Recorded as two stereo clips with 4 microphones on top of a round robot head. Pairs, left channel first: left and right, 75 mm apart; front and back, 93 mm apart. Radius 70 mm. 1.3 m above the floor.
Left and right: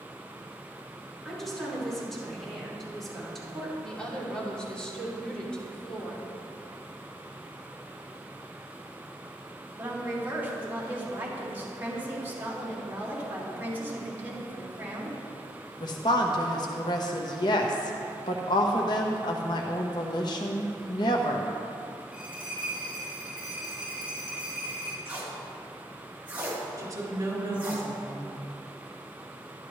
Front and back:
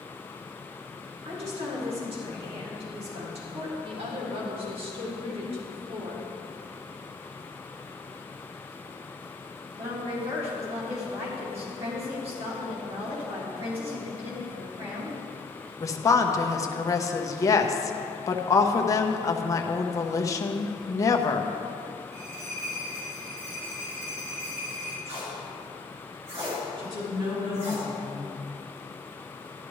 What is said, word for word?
I'm just trying to listen to a hand who is going to work. The other rubble just stood rooted to the floor. Well, the reverse was not his right to the supremacy of Scotland acknowledged by the princess and contended for the crown. Respond to his caresses, yes, but offer them of my own volition, never. She took no notice.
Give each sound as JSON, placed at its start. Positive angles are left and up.
{"t": 1.2, "sound": "a woman speaking", "azimuth_deg": 175, "distance_m": 4.5}
{"t": 3.8, "sound": "a woman speaking", "azimuth_deg": 170, "distance_m": 3.0}
{"t": 9.8, "sound": "a woman speaking", "azimuth_deg": -155, "distance_m": 3.5}
{"t": 15.8, "sound": "a woman speaking", "azimuth_deg": 55, "distance_m": 1.0}
{"t": 22.1, "sound": "a bell", "azimuth_deg": -160, "distance_m": 4.5}
{"t": 25.1, "sound": "tape being pulled", "azimuth_deg": -155, "distance_m": 3.5}
{"t": 26.8, "sound": "a woman speaking", "azimuth_deg": -135, "distance_m": 3.5}